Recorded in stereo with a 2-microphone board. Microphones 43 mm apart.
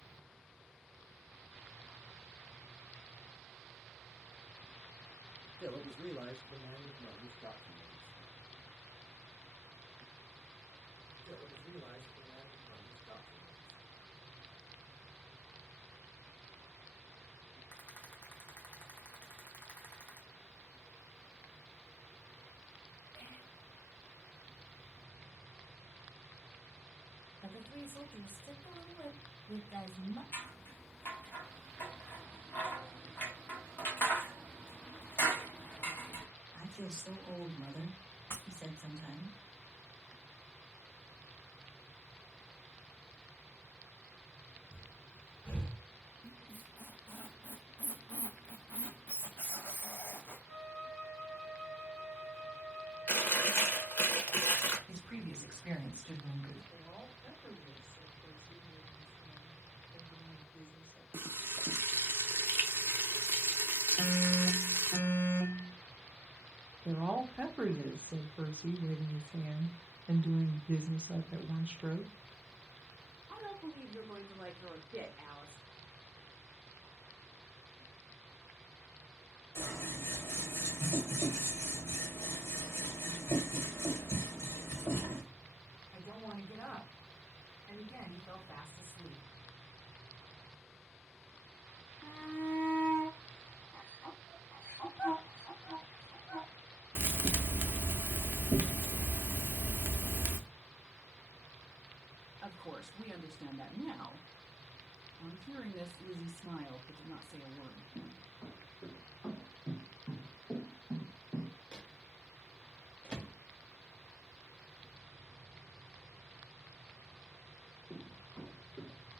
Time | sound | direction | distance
5.6 | a man speaking | 20° right (ahead or behind) | 0.6 m
11.2 | a man speaking | 50° left (ahead or behind) | 1.6 m
17.7 | a rattle | 50° left (ahead or behind) | 0.9 m
23.1 | whispering | 45° left (ahead or behind) | 1.4 m
27.4 | a woman speaking | 45° left (ahead or behind) | 1.3 m
30.3 | scissors | 45° left (ahead or behind) | 1.1 m
36.5 | a woman speaking | 15° right (ahead or behind) | 1.2 m
38.3 | breaking glass | 70° left (ahead or behind) | 1.6 m
44.7 | breathing | 25° left (ahead or behind) | 0.9 m
46.2 | a squeak | 45° left (ahead or behind) | 0.6 m
50.5 | a flute | 15° left (ahead or behind) | 0.8 m
53.1 | chewing | 45° left (ahead or behind) | 1.0 m
54.9 | a woman speaking | 20° right (ahead or behind) | 1.3 m
56.7 | a woman speaking | 60° left (ahead or behind) | 1.6 m
61.1 | frying | 55° right (ahead or behind) | 0.5 m
64.0 | an alarm | 75° left (ahead or behind) | 1.3 m
66.8 | a woman speaking | 25° right (ahead or behind) | 0.7 m
73.3 | a woman speaking | 35° right (ahead or behind) | 0.9 m
79.5 | scissors | 75° left (ahead or behind) | 1.5 m
85.9 | a woman speaking | 50° left (ahead or behind) | 1.9 m
92.0 | a shout | 50° left (ahead or behind) | 1.9 m
97.0 | a thud | 45° right (ahead or behind) | 0.6 m
102.4 | a woman speaking | 5° left (ahead or behind) | 0.8 m
108.0 | footsteps | 60° left (ahead or behind) | 1.8 m
111.7 | a microwave | 20° left (ahead or behind) | 0.5 m
117.9 | footsteps | 45° left (ahead or behind) | 1.1 m